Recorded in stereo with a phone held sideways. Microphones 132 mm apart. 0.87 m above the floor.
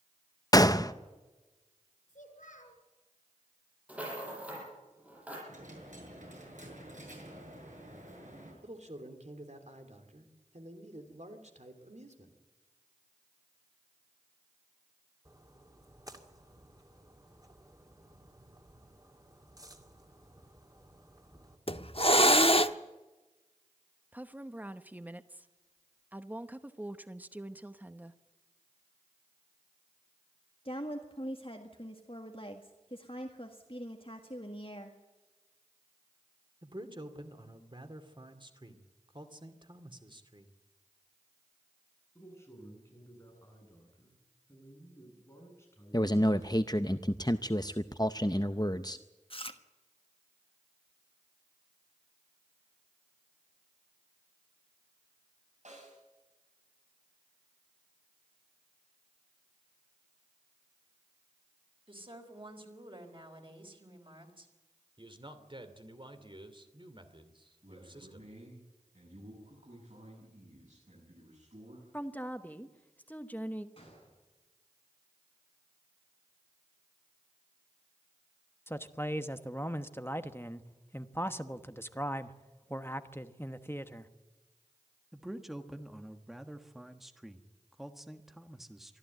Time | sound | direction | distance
0.5 | a gunshot | 30° left (ahead or behind) | 0.8 m
2.1 | a child speaking | 75° left (ahead or behind) | 6.5 m
3.9 | a rattle | 10° right (ahead or behind) | 8 m
5.5 | a dropped coin | 75° right (ahead or behind) | 7.5 m
8.6 | a man speaking | 60° right (ahead or behind) | 3 m
15.2 | a splash | 30° right (ahead or behind) | 2.5 m
21.7 | a hiss | 50° left (ahead or behind) | 0.9 m
24.1 | a woman speaking | 15° right (ahead or behind) | 0.9 m
30.6 | a woman speaking | 45° left (ahead or behind) | 1.8 m
36.6 | a man speaking | 40° right (ahead or behind) | 2.5 m
42.1 | a man speaking | 20° left (ahead or behind) | 8.5 m
45.9 | a man speaking | 30° left (ahead or behind) | 0.6 m
49.3 | chewing | 45° left (ahead or behind) | 1.2 m
55.6 | a snare drum | 65° right (ahead or behind) | 7 m
61.9 | a woman speaking | 40° right (ahead or behind) | 4 m
65.0 | a man speaking | 40° right (ahead or behind) | 2.5 m
67.6 | a man speaking | 65° right (ahead or behind) | 8.5 m
71.9 | a woman speaking | 10° left (ahead or behind) | 1.2 m
73.8 | a gunshot | 45° left (ahead or behind) | 9.5 m
78.7 | a man speaking | 20° left (ahead or behind) | 1.2 m
85.1 | a man speaking | centre (ahead or behind) | 1.4 m